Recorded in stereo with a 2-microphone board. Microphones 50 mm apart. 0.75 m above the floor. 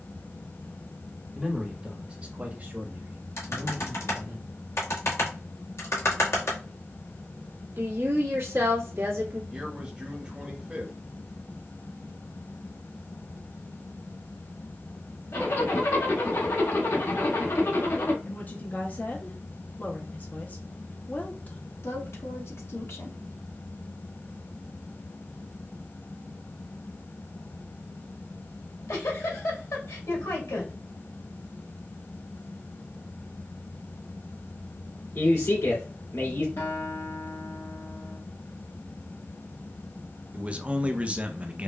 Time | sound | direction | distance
1.4 | a man speaking | 5° right (ahead or behind) | 1.2 m
3.4 | typing on a keyboard | 65° left (ahead or behind) | 1.5 m
7.8 | a woman speaking | 55° right (ahead or behind) | 1.4 m
9.5 | a man speaking | 20° right (ahead or behind) | 1.0 m
15.3 | a zipper | 70° left (ahead or behind) | 1.4 m
18.2 | a woman speaking | 35° left (ahead or behind) | 0.6 m
21.8 | a woman speaking | 60° left (ahead or behind) | 1.2 m
28.6 | a giggle | 85° left | 2 m
35.1 | a man speaking | 70° left (ahead or behind) | 2.5 m
36.6 | a guitar | 55° left (ahead or behind) | 1.2 m
40.3 | a man speaking | 25° right (ahead or behind) | 0.5 m